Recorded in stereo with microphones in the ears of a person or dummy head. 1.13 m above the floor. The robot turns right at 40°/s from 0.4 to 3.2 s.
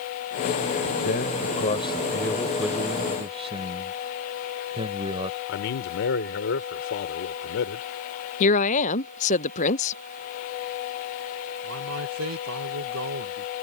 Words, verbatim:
Then across the field, Lydia was singing Henriot. I mean to marry her if her father will permit it. Here I am, said the prince. By my faith, I will go and be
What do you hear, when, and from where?
1.0 s a man speaking: 115° left; by 5.4 s 155° right
5.5 s a man speaking: 70° left (ahead or behind)
8.4 s a woman speaking: 40° left (ahead or behind)
11.6 s a man speaking: 90° right